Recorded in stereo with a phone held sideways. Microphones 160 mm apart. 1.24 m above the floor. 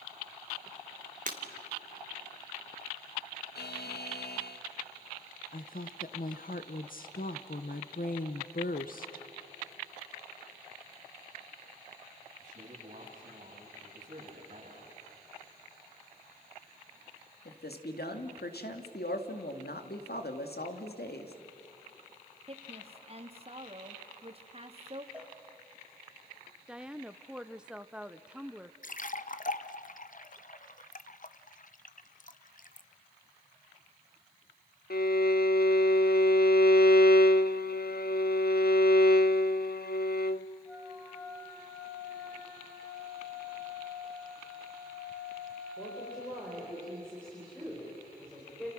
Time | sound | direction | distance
1.3 | breaking glass | 55° right (ahead or behind) | 2.5 m
3.5 | a buzzer | 85° left | 1.3 m
5.5 | a woman speaking | 60° left (ahead or behind) | 1.0 m
12.4 | a man speaking | 55° right (ahead or behind) | 8 m
17.4 | a man speaking | 80° left | 2 m
22.5 | a woman speaking | 40° right (ahead or behind) | 2 m
25.1 | a cowbell | 10° right (ahead or behind) | 2 m
26.7 | a woman speaking | 5° right (ahead or behind) | 0.6 m
28.8 | a splash | 55° left (ahead or behind) | 0.8 m
34.9 | a violin | 75° left (ahead or behind) | 0.6 m
40.6 | a flute | 5° left (ahead or behind) | 7 m
45.8 | a woman speaking | 5° left (ahead or behind) | 6 m